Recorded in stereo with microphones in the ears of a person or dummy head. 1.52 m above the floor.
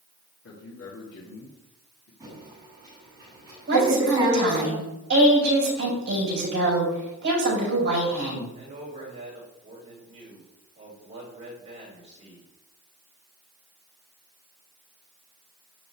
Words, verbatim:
Have you ever given? Once upon a time, ages and ages ago, there was a little white hen. And overhead a portent new, a blood-red banner see.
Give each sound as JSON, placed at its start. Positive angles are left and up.
{"t": 0.4, "sound": "a man speaking", "side_deg": 65, "distance_m": 3.5}
{"t": 2.2, "sound": "typing on a keyboard", "side_deg": -20, "distance_m": 6.5}
{"t": 3.7, "sound": "a woman speaking", "side_deg": -50, "distance_m": 6.0}
{"t": 8.6, "sound": "a man speaking", "side_deg": -30, "distance_m": 5.0}